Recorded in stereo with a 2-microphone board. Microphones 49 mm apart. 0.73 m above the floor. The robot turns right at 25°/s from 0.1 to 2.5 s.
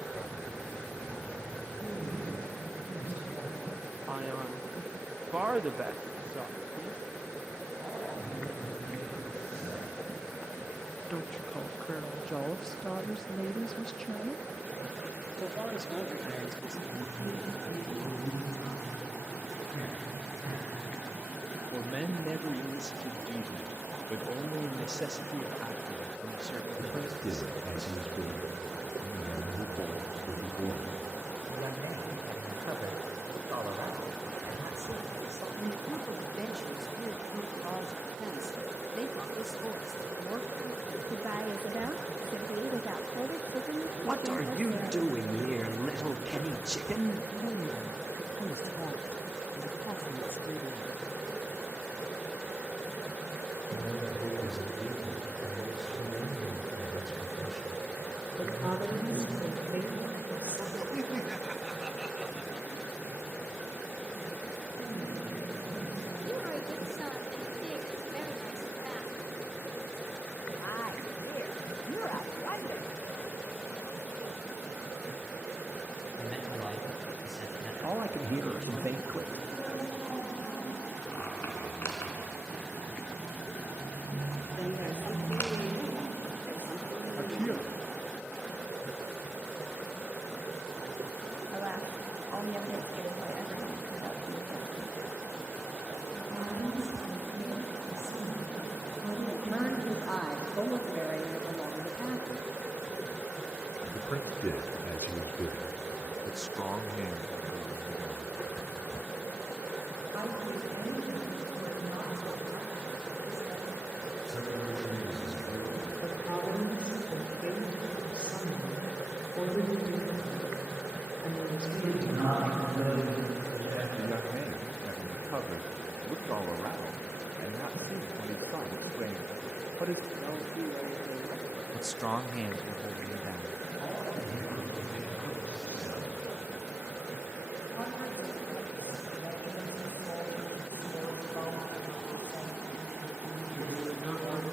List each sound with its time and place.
1.8 s a woman speaking: 25° right (ahead or behind), 6.5 m; by 3.8 s 45° right (ahead or behind), 6.5 m
4.1 s a man speaking: 25° right (ahead or behind), 0.6 m
7.8 s a man speaking: 60° right (ahead or behind), 6.5 m
11.1 s a woman speaking: 10° left (ahead or behind), 0.7 m
15.4 s a man speaking: 15° left (ahead or behind), 1.5 m
16.9 s a man speaking: 85° right, 7.5 m
21.7 s a man speaking: 15° right (ahead or behind), 1.0 m
26.8 s a man speaking: 5° left (ahead or behind), 1.6 m
31.5 s a man speaking: 70° right (ahead or behind), 2.5 m
35.6 s a woman speaking: 10° right (ahead or behind), 1.0 m
41.1 s a woman speaking: 40° right (ahead or behind), 0.7 m
43.9 s a man speaking: 15° right (ahead or behind), 1.2 m
47.4 s a woman speaking: 55° left (ahead or behind), 0.7 m
53.7 s a man speaking: 10° left (ahead or behind), 2.5 m
58.4 s a woman speaking: 40° right (ahead or behind), 2.5 m
60.8 s laughter: 10° right (ahead or behind), 1.1 m
64.8 s a woman speaking: 65° right (ahead or behind), 6.5 m
66.2 s a woman speaking: 5° left (ahead or behind), 1.8 m
70.6 s a woman speaking: 45° left (ahead or behind), 0.9 m
76.2 s a man speaking: centre (ahead or behind), 4.5 m
77.8 s a man speaking: 45° right (ahead or behind), 0.9 m
79.5 s a woman speaking: 25° right (ahead or behind), 10 m
81.0 s a squeak: 50° left (ahead or behind), 3 m
84.5 s a woman speaking: 45° right (ahead or behind), 2.5 m
87.2 s a man speaking: 10° right (ahead or behind), 0.9 m
91.5 s a woman speaking: 40° right (ahead or behind), 1.3 m
96.1 s a woman speaking: 75° right (ahead or behind), 7 m
99.3 s a woman speaking: 20° left (ahead or behind), 1.6 m
103.9 s a man speaking: 40° left (ahead or behind), 1.4 m
106.2 s a man speaking: 5° right (ahead or behind), 0.7 m
110.1 s a woman speaking: 80° right, 4 m
114.2 s a man speaking: 5° left (ahead or behind), 9 m
116.0 s a woman speaking: 20° right (ahead or behind), 3 m
121.6 s a man speaking: 70° right (ahead or behind), 9 m
124.0 s a man speaking: 45° right (ahead or behind), 1.1 m
130.2 s a woman speaking: 55° right (ahead or behind), 1.2 m
131.7 s a man speaking: centre (ahead or behind), 0.5 m
133.8 s a man speaking: 25° left (ahead or behind), 7 m
137.8 s a woman speaking: 40° left (ahead or behind), 4 m
143.5 s a man speaking: 10° left (ahead or behind), 8 m